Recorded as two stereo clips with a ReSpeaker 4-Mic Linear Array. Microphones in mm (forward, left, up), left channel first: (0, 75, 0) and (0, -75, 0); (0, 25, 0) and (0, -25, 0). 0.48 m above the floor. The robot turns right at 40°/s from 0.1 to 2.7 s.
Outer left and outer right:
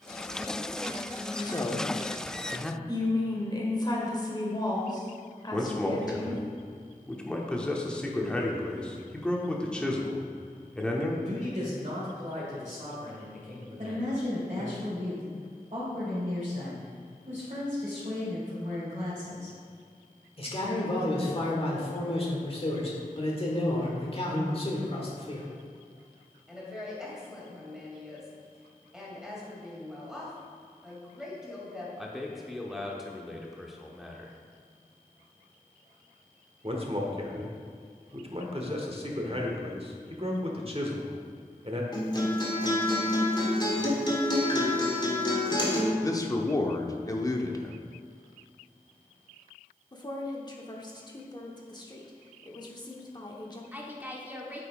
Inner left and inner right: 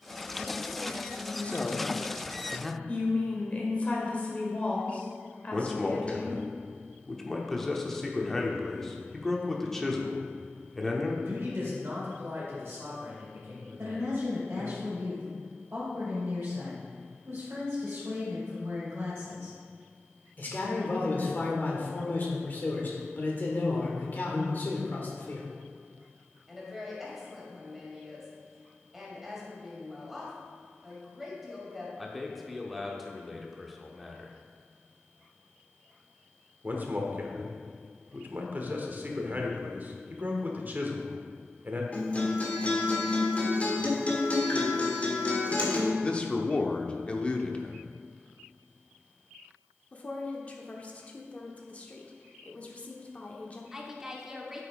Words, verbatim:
No. You mean inside the city walls? One small Absolutely. cabinet, which might possess a secret hiding place, he broke with a chisel. And then Duty does not apply to the sovereign in the Kingdom of But Heaven. imagine a bashful youth, awkward and nearsighted, whose friends dissuade him from wearing glasses. A scattering volley was fired by the foremost of the pursuers, but it did no harm, and Calhoun pursued across the field. And a very excellent one, man he is. And as for being well off, a great deal better. I beg to be allowed to relate a personal matter. one small cabinet, which might possess a secret hiding place, he broke with a chisel. And then this reward eluded him. Before it had traversed two thirds of the street, it was received by a gentle. I think I hear Rick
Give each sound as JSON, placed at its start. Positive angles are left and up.
{"t": 1.4, "sound": "a man speaking", "side_deg": 25, "distance_m": 0.8}
{"t": 2.9, "sound": "a woman speaking", "side_deg": 25, "distance_m": 1.8}
{"t": 5.5, "sound": "a man speaking", "side_deg": 5, "distance_m": 1.0}
{"t": 11.2, "sound": "a man speaking", "side_deg": -50, "distance_m": 2.0}
{"t": 13.8, "sound": "a woman speaking", "side_deg": -55, "distance_m": 2.5}
{"t": 20.4, "sound": "a man speaking", "side_deg": 40, "distance_m": 1.6}
{"t": 26.5, "sound": "a woman speaking", "side_deg": -5, "distance_m": 2.5}
{"t": 32.0, "sound": "a man speaking", "side_deg": 0, "distance_m": 0.8}
{"t": 36.6, "sound": "a man speaking", "side_deg": -40, "distance_m": 1.2}
{"t": 41.9, "sound": "a guitar", "side_deg": 30, "distance_m": 1.6}
{"t": 46.0, "sound": "a man speaking", "side_deg": 25, "distance_m": 0.7}
{"t": 49.9, "sound": "a woman speaking", "side_deg": 30, "distance_m": 1.0}
{"t": 53.7, "sound": "a woman speaking", "side_deg": -10, "distance_m": 1.1}